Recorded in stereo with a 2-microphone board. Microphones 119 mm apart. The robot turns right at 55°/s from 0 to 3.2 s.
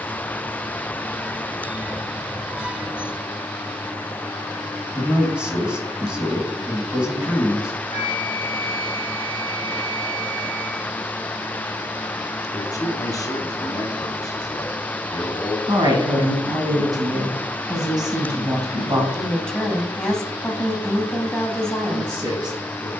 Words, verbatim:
Good night, sis, he said, and pleasant dreams. All right, Cody, I'll leave it to you. As you seem to want to be balked in return, ask Puffy anything about desire. Sixth,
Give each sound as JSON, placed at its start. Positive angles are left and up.
{"t": 5.0, "sound": "a man speaking", "side_deg": -10, "distance_m": 1.2}
{"t": 7.9, "sound": "a flute", "side_deg": -35, "distance_m": 1.1}
{"t": 12.5, "sound": "a man speaking", "side_deg": 30, "distance_m": 1.1}
{"t": 15.7, "sound": "a woman speaking", "side_deg": -35, "distance_m": 1.8}
{"t": 19.1, "sound": "a woman speaking", "side_deg": 5, "distance_m": 1.2}
{"t": 21.9, "sound": "a man speaking", "side_deg": -35, "distance_m": 2.5}